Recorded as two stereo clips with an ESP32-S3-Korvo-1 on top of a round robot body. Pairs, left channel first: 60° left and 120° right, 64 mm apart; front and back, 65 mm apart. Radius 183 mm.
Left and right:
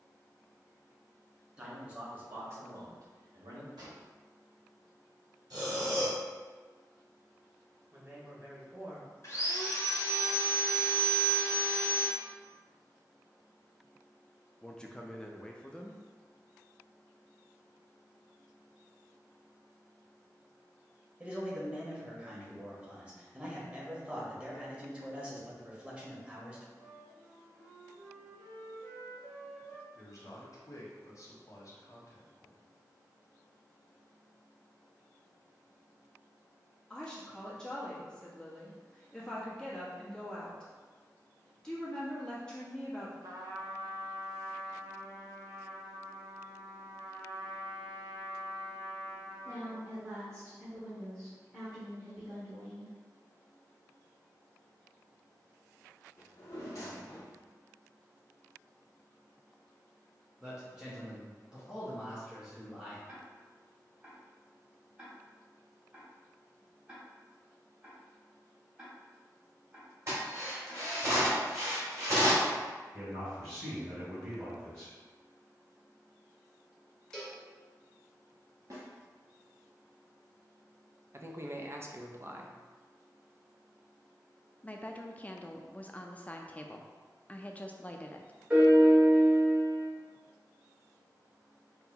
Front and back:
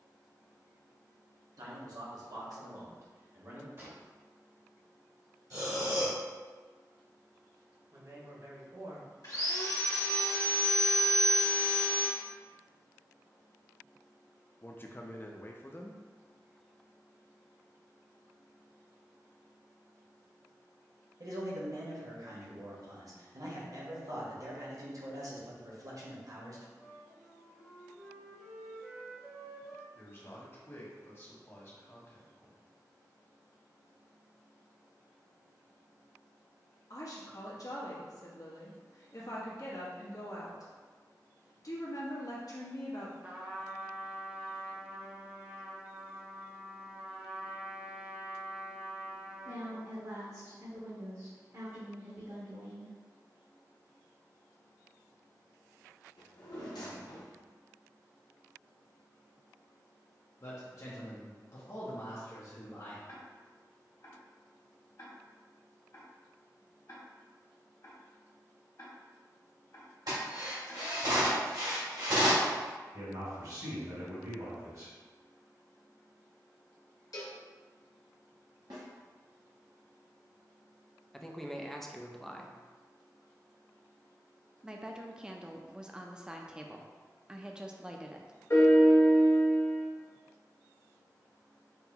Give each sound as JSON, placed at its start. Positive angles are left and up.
{"t": 1.6, "sound": "a man speaking", "azimuth_deg": 165, "distance_m": 1.8}
{"t": 3.8, "sound": "a pop", "azimuth_deg": -130, "distance_m": 1.4}
{"t": 5.5, "sound": "breathing", "azimuth_deg": -145, "distance_m": 1.5}
{"t": 7.9, "sound": "a man speaking", "azimuth_deg": -170, "distance_m": 1.4}
{"t": 9.2, "sound": "sawing", "azimuth_deg": 20, "distance_m": 1.6}
{"t": 14.6, "sound": "a man speaking", "azimuth_deg": -5, "distance_m": 0.6}
{"t": 21.2, "sound": "a man speaking", "azimuth_deg": 170, "distance_m": 1.4}
{"t": 26.8, "sound": "a flute", "azimuth_deg": -95, "distance_m": 1.1}
{"t": 29.9, "sound": "a man speaking", "azimuth_deg": 40, "distance_m": 1.4}
{"t": 36.9, "sound": "a woman speaking", "azimuth_deg": -15, "distance_m": 1.2}
{"t": 43.2, "sound": "a trumpet", "azimuth_deg": -110, "distance_m": 0.9}
{"t": 49.5, "sound": "a woman speaking", "azimuth_deg": -170, "distance_m": 1.9}
{"t": 56.2, "sound": "a drawer", "azimuth_deg": 10, "distance_m": 0.5}
{"t": 60.4, "sound": "a man speaking", "azimuth_deg": -40, "distance_m": 0.9}
{"t": 63.1, "sound": "ticking", "azimuth_deg": -45, "distance_m": 0.7}
{"t": 70.1, "sound": "a drill", "azimuth_deg": -170, "distance_m": 2.0}
{"t": 72.9, "sound": "a man speaking", "azimuth_deg": -175, "distance_m": 2.0}
{"t": 77.1, "sound": "a cowbell", "azimuth_deg": -20, "distance_m": 0.9}
{"t": 78.7, "sound": "a snare drum", "azimuth_deg": -155, "distance_m": 0.6}
{"t": 81.1, "sound": "a man speaking", "azimuth_deg": -85, "distance_m": 0.7}
{"t": 84.6, "sound": "a woman speaking", "azimuth_deg": 115, "distance_m": 0.5}
{"t": 88.5, "sound": "a piano", "azimuth_deg": -45, "distance_m": 0.7}